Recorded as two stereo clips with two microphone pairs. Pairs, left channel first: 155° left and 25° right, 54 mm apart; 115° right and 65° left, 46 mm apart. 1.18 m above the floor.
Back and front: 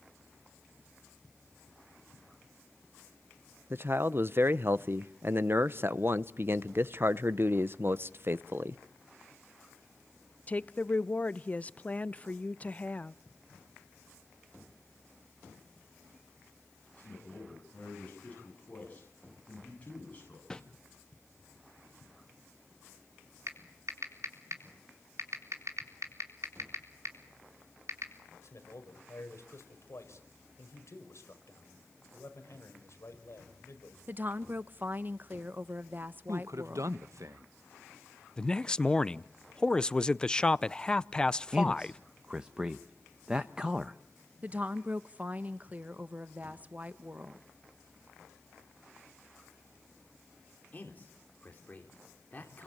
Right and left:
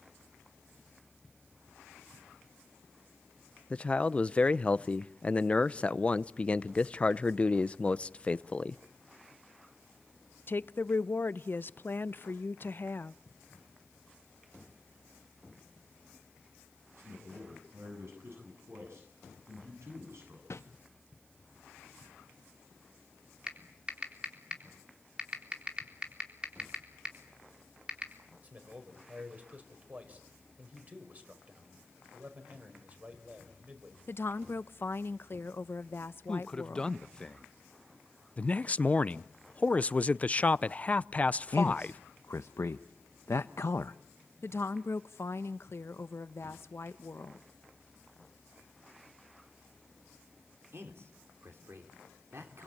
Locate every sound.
3.7 s a man speaking: 60° right, 0.8 m
10.5 s a woman speaking: 150° right, 0.8 m
17.0 s a man speaking: 90° left, 8 m
20.5 s a whoosh: 130° right, 1.6 m
23.5 s typing on a keyboard: 5° right, 3.5 m
28.4 s a man speaking: 120° left, 5.5 m
34.1 s a woman speaking: 80° right, 0.9 m
36.3 s a man speaking: 45° right, 1.0 m
38.4 s a man speaking: 145° right, 0.6 m
41.5 s a man speaking: 100° right, 0.9 m
44.4 s a woman speaking: 90° right, 1.0 m
50.7 s a man speaking: 95° left, 3.5 m